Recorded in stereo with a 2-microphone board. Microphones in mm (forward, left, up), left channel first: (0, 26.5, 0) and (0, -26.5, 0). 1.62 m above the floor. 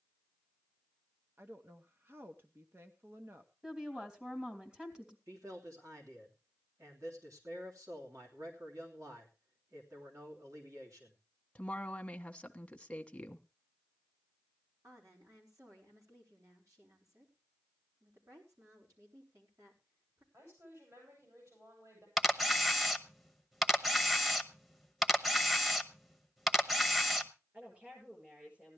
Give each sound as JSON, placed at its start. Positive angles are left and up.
{"t": 1.4, "sound": "a woman speaking", "side_deg": -45, "distance_m": 1.0}
{"t": 3.6, "sound": "a woman speaking", "side_deg": -15, "distance_m": 3.0}
{"t": 5.3, "sound": "a man speaking", "side_deg": -75, "distance_m": 3.0}
{"t": 11.6, "sound": "a woman speaking", "side_deg": 20, "distance_m": 1.2}
{"t": 14.8, "sound": "a woman speaking", "side_deg": -75, "distance_m": 5.0}
{"t": 20.3, "sound": "a woman speaking", "side_deg": -80, "distance_m": 8.0}
{"t": 22.2, "sound": "a camera shutter", "side_deg": -5, "distance_m": 0.9}
{"t": 27.5, "sound": "a woman speaking", "side_deg": -25, "distance_m": 9.0}